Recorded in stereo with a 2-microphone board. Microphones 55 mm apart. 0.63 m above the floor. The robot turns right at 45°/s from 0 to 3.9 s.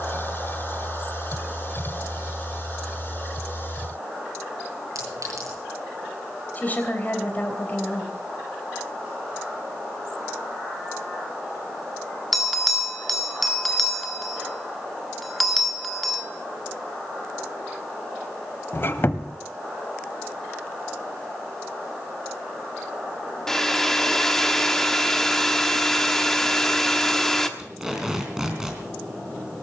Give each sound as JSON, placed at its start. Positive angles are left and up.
{"t": 5.0, "sound": "a clink", "side_deg": -80, "distance_m": 9.0}
{"t": 6.5, "sound": "a woman speaking", "side_deg": 30, "distance_m": 3.5}
{"t": 12.3, "sound": "a bell", "side_deg": 0, "distance_m": 1.7}
{"t": 18.7, "sound": "a squeak", "side_deg": 45, "distance_m": 0.8}
{"t": 23.5, "sound": "a hair dryer", "side_deg": 5, "distance_m": 1.2}
{"t": 27.6, "sound": "tape being pulled", "side_deg": -10, "distance_m": 3.5}